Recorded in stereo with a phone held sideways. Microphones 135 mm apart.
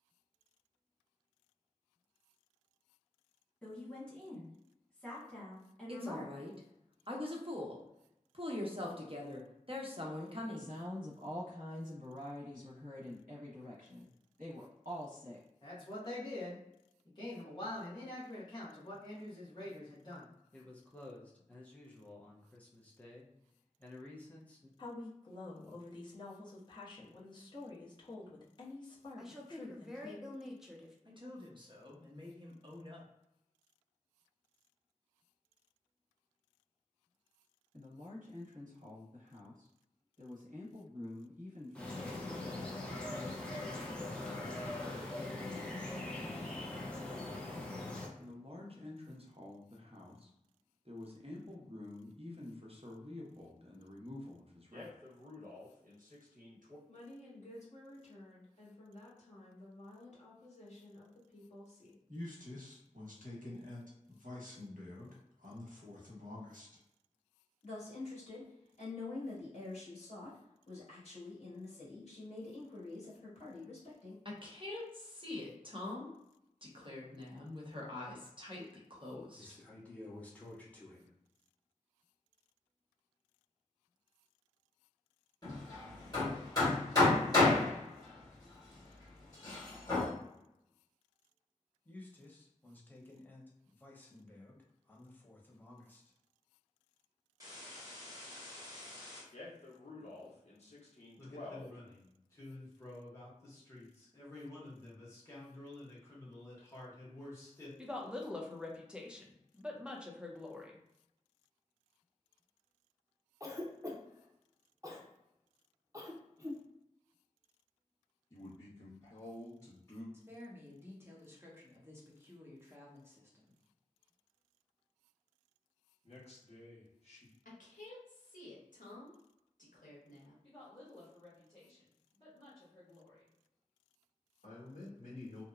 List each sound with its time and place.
3.6 s a woman speaking: 10° left (ahead or behind), 1.2 m
5.9 s a woman speaking: 45° right (ahead or behind), 0.6 m
10.6 s a woman speaking: 75° right (ahead or behind), 1.2 m
15.6 s a man speaking: 30° left (ahead or behind), 0.9 m
20.5 s a man speaking: 10° left (ahead or behind), 0.6 m
24.8 s a woman speaking: 35° left (ahead or behind), 0.7 m
29.2 s a woman speaking: 5° right (ahead or behind), 0.6 m
31.1 s a man speaking: 35° right (ahead or behind), 0.7 m
37.7 s a man speaking: 75° right (ahead or behind), 1.1 m
41.8 s a bird: 10° left (ahead or behind), 0.5 m
48.2 s a man speaking: 45° right (ahead or behind), 0.6 m
54.7 s a man speaking: 85° right, 1.0 m
56.9 s a woman speaking: 55° left (ahead or behind), 1.4 m
62.1 s a man speaking: 80° right, 1.0 m
67.6 s a woman speaking: 55° left (ahead or behind), 1.5 m
74.2 s a woman speaking: 40° right (ahead or behind), 0.8 m
79.4 s a man speaking: 10° left (ahead or behind), 0.9 m
85.4 s hammering: 30° left (ahead or behind), 1.7 m
91.8 s a man speaking: 15° left (ahead or behind), 0.7 m
97.4 s a hiss: 25° right (ahead or behind), 1.0 m
99.3 s a man speaking: 55° left (ahead or behind), 1.0 m
101.2 s a man speaking: 20° left (ahead or behind), 1.1 m
107.8 s a woman speaking: 5° right (ahead or behind), 0.5 m
113.4 s a cough: 25° right (ahead or behind), 0.7 m
118.3 s a man speaking: 20° left (ahead or behind), 1.2 m
120.1 s a woman speaking: 15° right (ahead or behind), 0.7 m
126.0 s a man speaking: 50° left (ahead or behind), 1.1 m
127.5 s a woman speaking: 75° left (ahead or behind), 1.2 m
130.4 s a woman speaking: 30° left (ahead or behind), 1.3 m
134.4 s a man speaking: 60° left (ahead or behind), 1.4 m